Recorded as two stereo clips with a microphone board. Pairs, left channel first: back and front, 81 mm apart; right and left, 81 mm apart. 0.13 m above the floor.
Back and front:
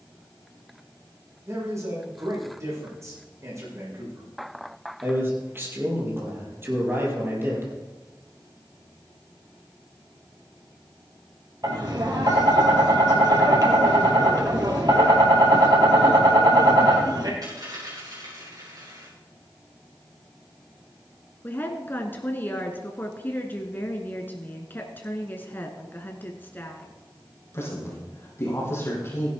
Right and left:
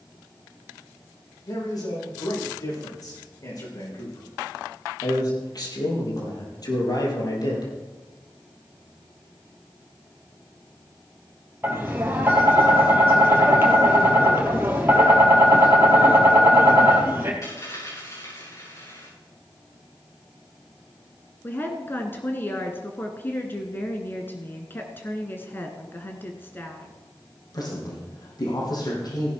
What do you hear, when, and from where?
1.5 s a man speaking: 50° right, 6.5 m
5.0 s a man speaking: 60° right, 4.5 m
11.6 s tapping: 30° left, 2.5 m
17.4 s a dropped coin: 40° right, 7 m
21.4 s a woman speaking: 135° right, 1.2 m
27.5 s a man speaking: 125° right, 5 m